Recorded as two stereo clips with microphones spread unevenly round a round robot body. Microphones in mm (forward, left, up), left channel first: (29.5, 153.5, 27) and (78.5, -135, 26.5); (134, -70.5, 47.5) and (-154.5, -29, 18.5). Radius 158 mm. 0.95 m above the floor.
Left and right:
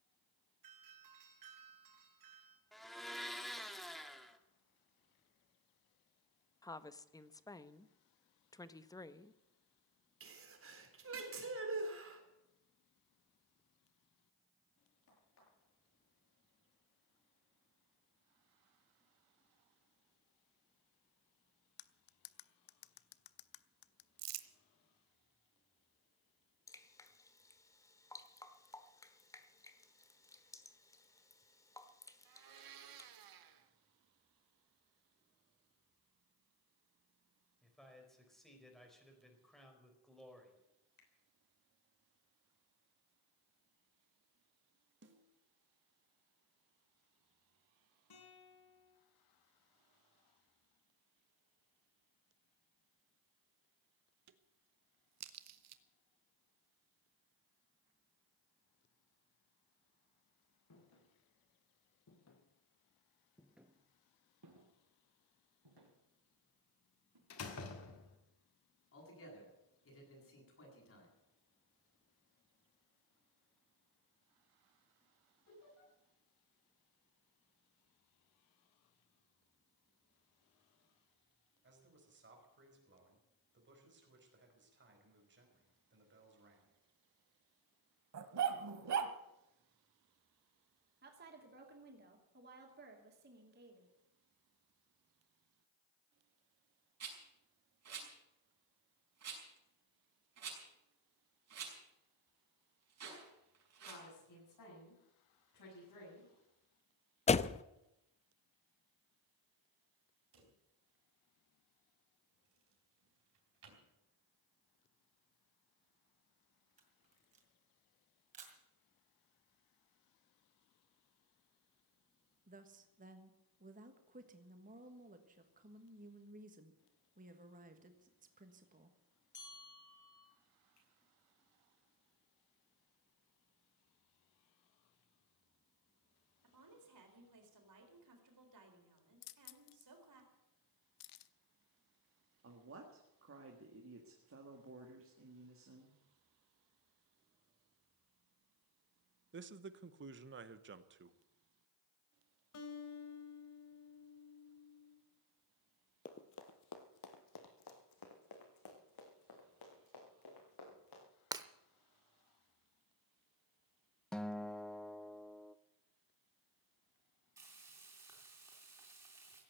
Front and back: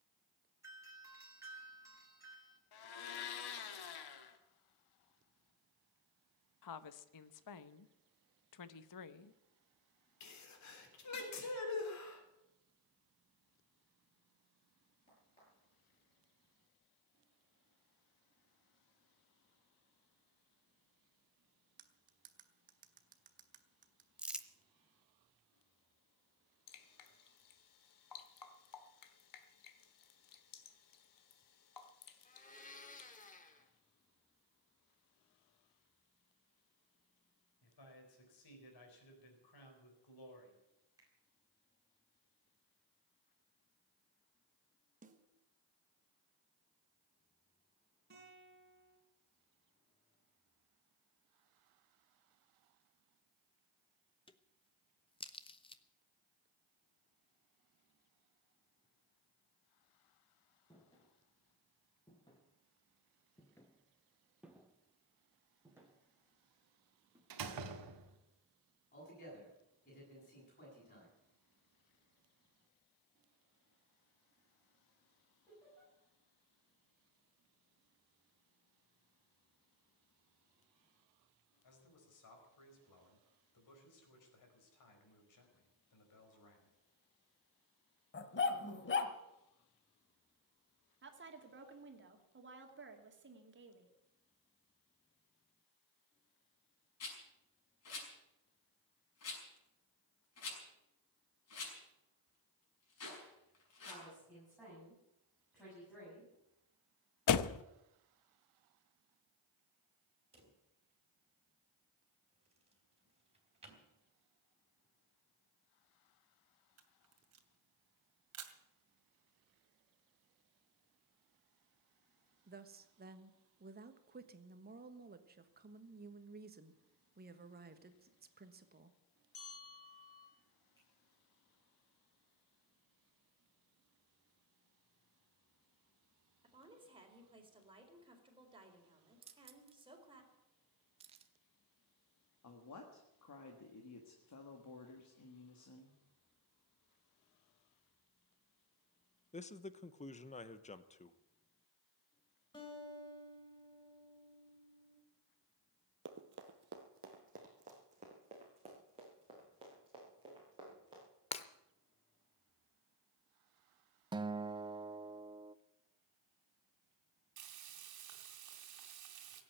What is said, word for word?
Harvest in Spain, twenty-three. If I had succeeded, I should have been crowned with glory. Altogether, it had been seen twenty times. As there was a soft breeze blowing, the bushes to which the head was tied moved gently, and the bells rang. Outside of the broken window, a wild bird was singing gaily. In Spain, twenty-three. Thus, then, without quitting the moral knowledge of common human reason, we have arrived at its principle. Head, he placed a light and comfortable diving helmet, and so clapped. A what? Cried the idiot's fellow boarders in unison. This is the conclusion I have jumped to.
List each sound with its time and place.
0.6 s a doorbell: 110° right, 4.5 m
2.7 s a blender: 10° left, 1.5 m
6.6 s a woman speaking: 20° left, 0.9 m
10.2 s a sneeze: 35° right, 4 m
15.1 s a crack: 65° left, 10 m
21.8 s cutlery clinking: 105° left, 0.6 m
24.2 s crumpling: 95° right, 1.0 m
26.7 s dripping: 20° left, 1.3 m
32.2 s a blender: 70° right, 1.6 m
37.6 s a man speaking: 10° left, 4.5 m
41.0 s a finger snap: 95° left, 3.5 m
45.0 s a snare drum: 130° right, 1.5 m
48.1 s a guitar: 110° left, 4.5 m
54.3 s a crack: 80° right, 1.0 m
60.7 s footsteps: 70° left, 4.5 m; by 67.2 s 105° right, 5.5 m
67.3 s a door slam: 145° left, 1.7 m
68.9 s a man speaking: 60° left, 8.5 m
75.5 s laughter: 75° left, 8 m
81.6 s a man speaking: 30° right, 5 m
88.1 s a dog barking: 55° right, 1.4 m
91.0 s a woman speaking: 140° right, 2.5 m
97.0 s a rattle: 45° right, 6 m
103.8 s a woman speaking: 80° left, 8.5 m
107.3 s a door slam: 30° left, 0.5 m
110.3 s a drawer: 115° right, 4 m
116.8 s a camera shutter: 150° right, 2 m
122.5 s a woman speaking: 140° right, 1.4 m
129.3 s a bell: 50° left, 7.5 m
130.8 s a finger snap: 70° left, 9.5 m
136.4 s a woman speaking: 115° right, 4 m
139.2 s keys jangling: 105° left, 0.7 m
142.4 s a woman speaking: 35° right, 1.8 m
149.3 s a man speaking: 70° right, 0.9 m
152.5 s a guitar: 70° left, 2.5 m
156.1 s running footsteps: 145° left, 1.1 m; by 161.0 s 95° left, 6 m
161.3 s breaking glass: 20° right, 0.6 m
164.1 s a guitar: 175° right, 0.5 m
167.4 s frying: 160° right, 2.5 m